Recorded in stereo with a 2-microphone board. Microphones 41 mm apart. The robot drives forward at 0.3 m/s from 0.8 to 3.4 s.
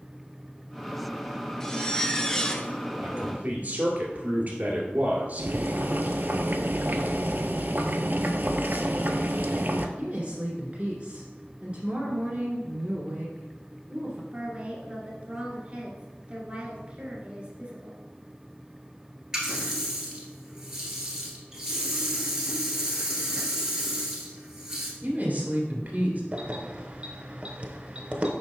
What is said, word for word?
A complete circuit proved that it was. You may sleep in peace, and tomorrow morning when you awake, you will far away above the throng of heads, their wild pure is visible. You may sleep in peace.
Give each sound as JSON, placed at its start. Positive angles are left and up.
{"t": 1.6, "sound": "a zipper", "side_deg": 15, "distance_m": 0.9}
{"t": 3.0, "sound": "a man speaking", "side_deg": -45, "distance_m": 1.7}
{"t": 5.4, "sound": "boiling", "side_deg": -50, "distance_m": 0.5}
{"t": 10.0, "sound": "a woman speaking", "side_deg": -30, "distance_m": 1.2}
{"t": 14.3, "sound": "a woman speaking", "side_deg": -30, "distance_m": 1.7}
{"t": 19.3, "sound": "a running tap", "side_deg": -15, "distance_m": 1.5}
{"t": 25.0, "sound": "a woman speaking", "side_deg": -45, "distance_m": 1.9}
{"t": 26.3, "sound": "keys jangling", "side_deg": -35, "distance_m": 0.9}